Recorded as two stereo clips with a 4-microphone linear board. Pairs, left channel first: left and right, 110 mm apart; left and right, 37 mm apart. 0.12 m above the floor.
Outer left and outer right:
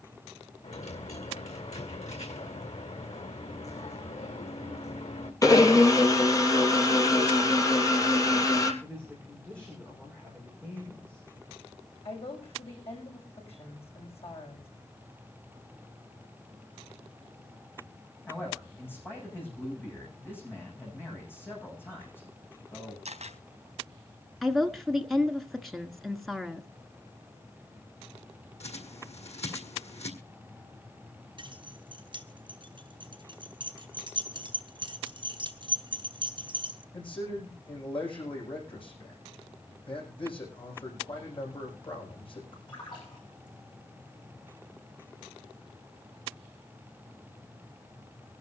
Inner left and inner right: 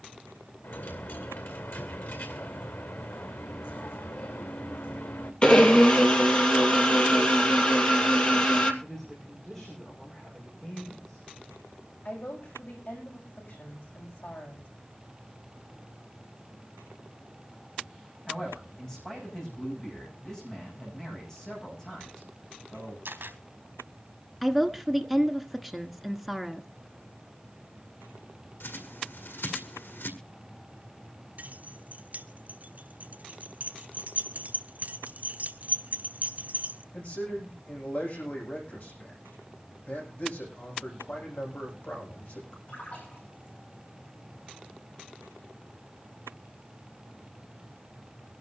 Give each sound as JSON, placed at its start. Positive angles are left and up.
{"t": 0.6, "sound": "a dropped coin", "side_deg": 80, "distance_m": 2.0}
{"t": 5.4, "sound": "a blender", "side_deg": 30, "distance_m": 3.0}
{"t": 8.8, "sound": "a man speaking", "side_deg": 10, "distance_m": 7.0}
{"t": 12.1, "sound": "a woman speaking", "side_deg": 65, "distance_m": 7.5}
{"t": 18.3, "sound": "a man speaking", "side_deg": 20, "distance_m": 9.5}
{"t": 23.1, "sound": "a camera shutter", "side_deg": -70, "distance_m": 3.5}
{"t": 24.4, "sound": "a woman speaking", "side_deg": 0, "distance_m": 1.3}
{"t": 28.6, "sound": "a bird", "side_deg": 75, "distance_m": 2.0}
{"t": 31.4, "sound": "keys jangling", "side_deg": -50, "distance_m": 1.3}
{"t": 36.9, "sound": "a man speaking", "side_deg": 50, "distance_m": 7.0}
{"t": 42.7, "sound": "a splash", "side_deg": 45, "distance_m": 8.0}